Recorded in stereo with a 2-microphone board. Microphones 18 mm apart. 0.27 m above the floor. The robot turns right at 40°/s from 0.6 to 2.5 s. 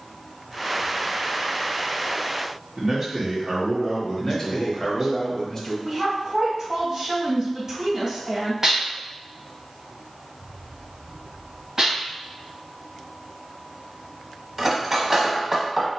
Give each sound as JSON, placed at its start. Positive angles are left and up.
{"t": 2.8, "sound": "a man speaking", "side_deg": -30, "distance_m": 1.4}
{"t": 4.2, "sound": "a man speaking", "side_deg": 35, "distance_m": 1.2}
{"t": 5.8, "sound": "a woman speaking", "side_deg": -30, "distance_m": 1.6}
{"t": 8.6, "sound": "dishes clattering", "side_deg": -35, "distance_m": 1.1}
{"t": 14.6, "sound": "cutlery clinking", "side_deg": -20, "distance_m": 1.0}